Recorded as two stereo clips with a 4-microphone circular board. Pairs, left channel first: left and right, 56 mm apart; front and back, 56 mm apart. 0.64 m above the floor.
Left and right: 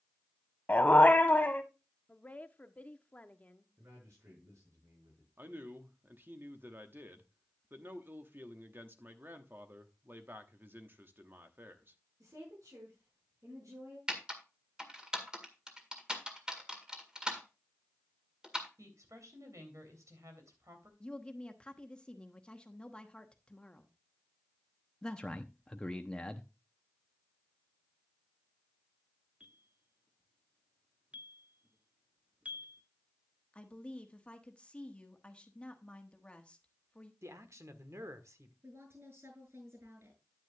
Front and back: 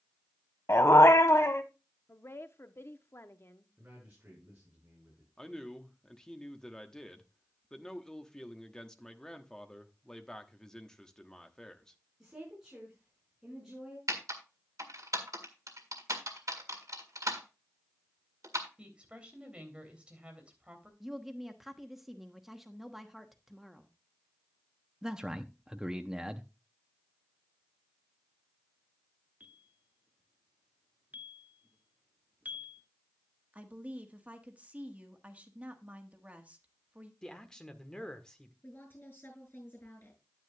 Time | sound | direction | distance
0.7 | a dog barking | 30° left | 0.8 m
2.1 | a woman speaking | 30° left | 0.9 m
3.8 | a man speaking | 115° right | 6 m
5.4 | a man speaking | 70° right | 1.1 m
12.2 | a woman speaking | 95° right | 6 m
14.1 | typing on a keyboard | 165° right | 1.8 m
18.8 | a woman speaking | 110° right | 3 m
21.0 | a woman speaking | 100° left | 1.1 m
25.0 | a man speaking | 125° left | 0.7 m
29.4 | a bell | 140° right | 1.0 m
33.5 | a woman speaking | 140° left | 1.3 m
37.2 | a man speaking | 75° right | 1.4 m
38.6 | a woman speaking | 55° right | 8 m